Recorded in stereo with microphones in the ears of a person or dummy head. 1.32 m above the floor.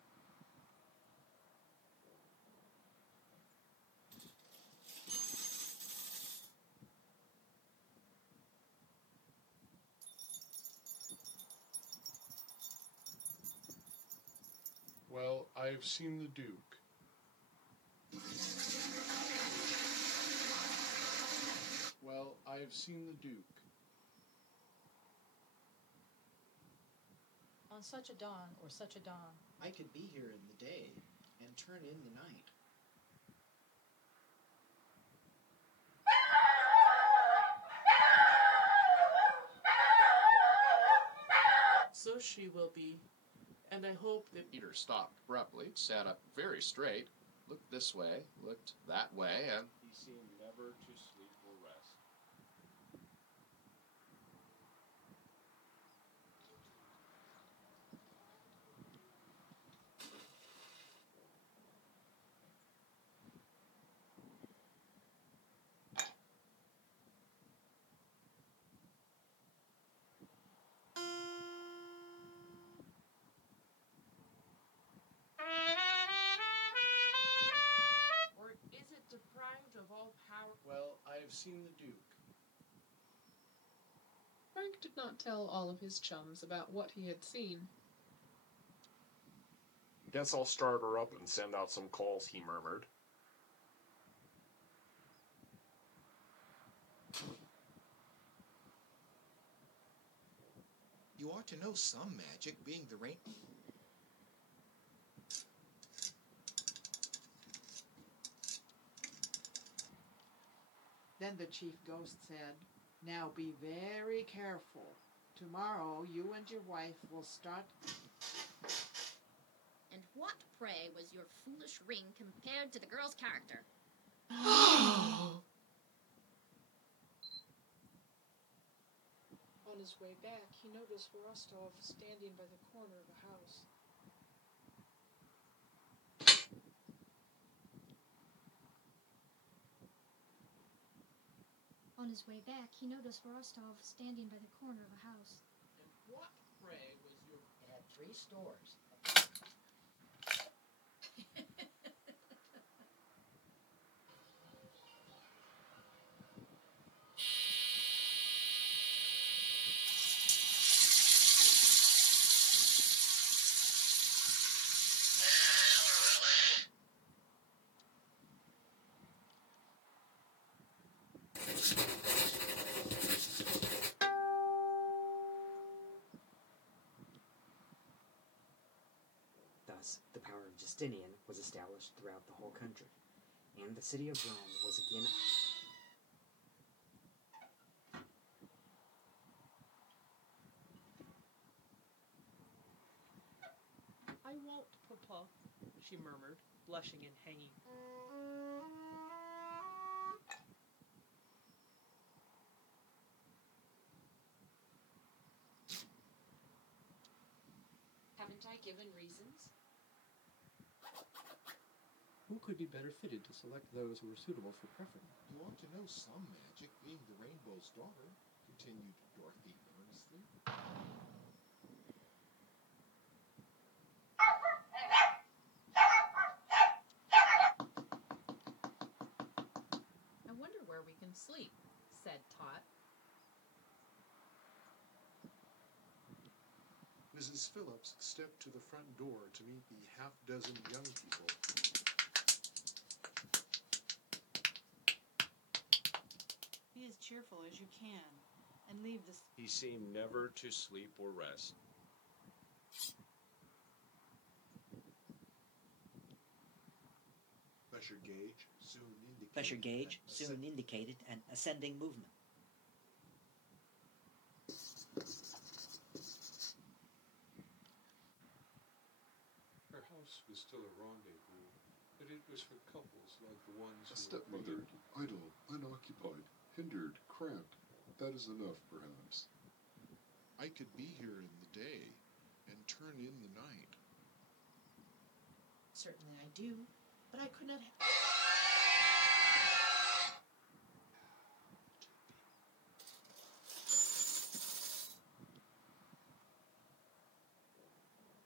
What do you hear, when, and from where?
4.1 s a dropped coin: 30° right (ahead or behind), 2.5 m
10.0 s keys jangling: 70° right (ahead or behind), 0.8 m
15.1 s a man speaking: 5° left (ahead or behind), 1.4 m
18.1 s a toilet flushing: 55° right (ahead or behind), 0.5 m
22.0 s a man speaking: 25° left (ahead or behind), 2.0 m
27.7 s a woman speaking: 5° right (ahead or behind), 0.9 m
29.6 s a man speaking: 55° right (ahead or behind), 1.8 m
36.1 s a dog barking: 10° right (ahead or behind), 2 m
41.9 s a woman speaking: 60° right (ahead or behind), 1.0 m
44.5 s a man speaking: 50° right (ahead or behind), 0.9 m
49.8 s a man speaking: 20° right (ahead or behind), 2.0 m
56.4 s a child speaking: 5° left (ahead or behind), 0.7 m
60.0 s a splash: 25° right (ahead or behind), 3 m
66.0 s a clink: 80° right, 1.2 m
71.0 s a guitar: 85° right, 1.5 m
75.4 s a trumpet: 15° left (ahead or behind), 0.9 m
78.4 s a woman speaking: 25° left (ahead or behind), 1.2 m
80.6 s a man speaking: 70° right (ahead or behind), 1.4 m
84.5 s a woman speaking: 25° left (ahead or behind), 1.0 m
90.1 s a man speaking: 10° left (ahead or behind), 0.7 m
97.1 s a gunshot: 25° left (ahead or behind), 1.7 m
101.2 s a man speaking: 70° right (ahead or behind), 0.9 m
103.2 s a snare drum: 20° left (ahead or behind), 1.1 m
105.3 s tapping: 45° right (ahead or behind), 0.6 m
111.2 s a woman speaking: 5° left (ahead or behind), 0.9 m
117.8 s a squeak: 75° right (ahead or behind), 1.3 m
119.9 s a woman speaking: 60° right (ahead or behind), 0.6 m
124.3 s a gasp: 75° right (ahead or behind), 0.6 m
127.2 s a camera shutter: 40° right (ahead or behind), 1.4 m
129.7 s a woman speaking: 25° right (ahead or behind), 2.5 m
136.2 s dripping: centre (ahead or behind), 1.0 m
142.0 s a woman speaking: 65° right (ahead or behind), 0.7 m
145.8 s a woman speaking: 20° left (ahead or behind), 2.5 m
147.6 s a man speaking: 10° left (ahead or behind), 2 m
149.1 s crushing: centre (ahead or behind), 0.9 m
151.0 s a giggle: 45° right (ahead or behind), 1.9 m
154.1 s a bell: 30° right (ahead or behind), 2.5 m
159.9 s a running tap: 60° right (ahead or behind), 1.4 m
165.2 s a shout: 65° right (ahead or behind), 0.9 m
171.3 s writing: 20° left (ahead or behind), 2 m
174.0 s a guitar: 10° right (ahead or behind), 2 m
179.7 s a man speaking: 15° right (ahead or behind), 0.7 m
184.1 s a squeak: 40° right (ahead or behind), 0.7 m
187.3 s a drawer: 70° right (ahead or behind), 1.4 m
194.2 s a woman speaking: 10° right (ahead or behind), 0.9 m
197.7 s a flute: 75° right (ahead or behind), 1.3 m
200.3 s a clink: 20° left (ahead or behind), 0.7 m
205.7 s tearing paper: 50° right (ahead or behind), 1.2 m
208.2 s a woman speaking: 15° right (ahead or behind), 2.5 m
210.8 s a zipper: 10° left (ahead or behind), 1.6 m
212.3 s a man speaking: 30° left (ahead or behind), 1.1 m
215.3 s a man speaking: 30° left (ahead or behind), 1.1 m
220.5 s an explosion: 85° right, 0.6 m
224.2 s a dog barking: centre (ahead or behind), 1.5 m
227.6 s tapping: 15° left (ahead or behind), 0.8 m
230.3 s a woman speaking: 45° left (ahead or behind), 0.5 m
237.1 s a man speaking: 60° right (ahead or behind), 0.8 m
240.4 s a crack: 5° right (ahead or behind), 1.0 m
246.8 s a woman speaking: 35° right (ahead or behind), 0.6 m
249.4 s a man speaking: 45° left (ahead or behind), 0.5 m
252.7 s cutlery clinking: 40° left (ahead or behind), 0.9 m
257.7 s a man speaking: 20° right (ahead or behind), 1.2 m
259.4 s a man speaking: 35° right (ahead or behind), 0.6 m
264.5 s writing: 10° left (ahead or behind), 0.5 m
269.7 s a man speaking: centre (ahead or behind), 2 m
273.9 s a man speaking: 15° right (ahead or behind), 1.5 m
280.4 s a man speaking: 60° right (ahead or behind), 0.6 m
285.8 s a woman speaking: 65° right (ahead or behind), 1.8 m
287.8 s a scream: 10° right (ahead or behind), 1.9 m
290.9 s whispering: 45° right (ahead or behind), 1.1 m
292.8 s a dropped coin: 65° right (ahead or behind), 1.4 m